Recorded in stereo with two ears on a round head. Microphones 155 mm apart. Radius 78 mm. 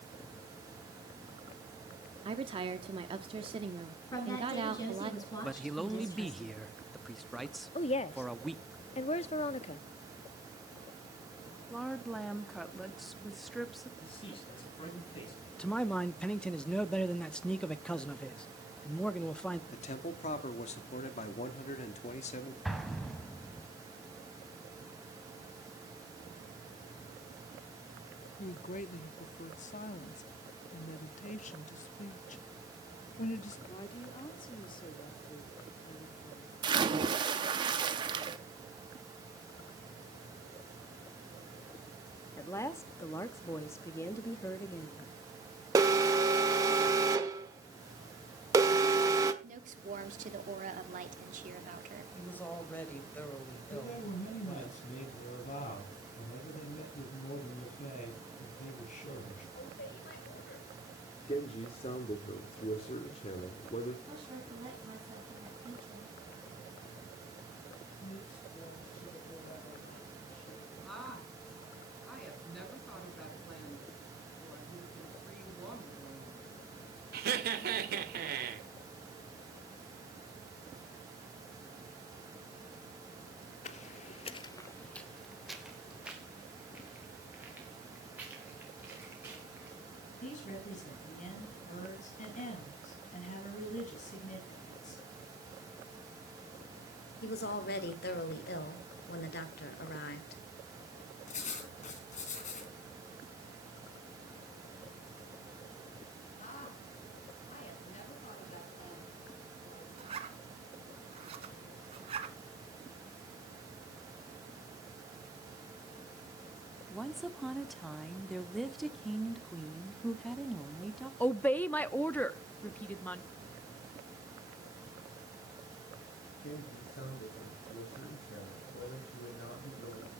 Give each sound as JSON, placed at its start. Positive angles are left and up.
{"t": 2.2, "sound": "a woman speaking", "side_deg": -30, "distance_m": 0.8}
{"t": 4.1, "sound": "a woman speaking", "side_deg": 20, "distance_m": 8.0}
{"t": 5.4, "sound": "a man speaking", "side_deg": 0, "distance_m": 0.5}
{"t": 7.8, "sound": "a woman speaking", "side_deg": 35, "distance_m": 0.7}
{"t": 11.7, "sound": "a woman speaking", "side_deg": 0, "distance_m": 1.2}
{"t": 14.0, "sound": "a man speaking", "side_deg": 35, "distance_m": 7.0}
{"t": 15.6, "sound": "a man speaking", "side_deg": 5, "distance_m": 0.6}
{"t": 19.7, "sound": "a man speaking", "side_deg": 40, "distance_m": 1.5}
{"t": 22.6, "sound": "an explosion", "side_deg": 0, "distance_m": 1.8}
{"t": 28.4, "sound": "a woman speaking", "side_deg": 45, "distance_m": 0.8}
{"t": 33.7, "sound": "a woman speaking", "side_deg": 30, "distance_m": 1.7}
{"t": 36.6, "sound": "a splash", "side_deg": -25, "distance_m": 1.0}
{"t": 42.4, "sound": "a woman speaking", "side_deg": 15, "distance_m": 0.9}
{"t": 45.8, "sound": "an alarm", "side_deg": -20, "distance_m": 1.1}
{"t": 49.4, "sound": "a woman speaking", "side_deg": -45, "distance_m": 1.7}
{"t": 52.1, "sound": "a woman speaking", "side_deg": 10, "distance_m": 3.0}
{"t": 53.7, "sound": "a man speaking", "side_deg": 45, "distance_m": 5.0}
{"t": 59.5, "sound": "a woman speaking", "side_deg": 60, "distance_m": 3.5}
{"t": 61.3, "sound": "a man speaking", "side_deg": 35, "distance_m": 1.9}
{"t": 64.1, "sound": "a woman speaking", "side_deg": -25, "distance_m": 5.0}
{"t": 68.0, "sound": "a woman speaking", "side_deg": 50, "distance_m": 4.0}
{"t": 70.8, "sound": "a woman speaking", "side_deg": 0, "distance_m": 9.0}
{"t": 77.1, "sound": "laughter", "side_deg": -60, "distance_m": 2.5}
{"t": 83.7, "sound": "footsteps", "side_deg": 40, "distance_m": 0.9}
{"t": 90.2, "sound": "a woman speaking", "side_deg": 45, "distance_m": 5.5}
{"t": 97.2, "sound": "a woman speaking", "side_deg": 65, "distance_m": 2.0}
{"t": 101.3, "sound": "writing", "side_deg": 45, "distance_m": 3.0}
{"t": 106.4, "sound": "a woman speaking", "side_deg": 45, "distance_m": 7.5}
{"t": 110.0, "sound": "a zipper", "side_deg": -35, "distance_m": 1.6}
{"t": 116.9, "sound": "a woman speaking", "side_deg": 0, "distance_m": 0.9}
{"t": 121.2, "sound": "a woman speaking", "side_deg": 10, "distance_m": 0.6}
{"t": 126.4, "sound": "a man speaking", "side_deg": 70, "distance_m": 4.0}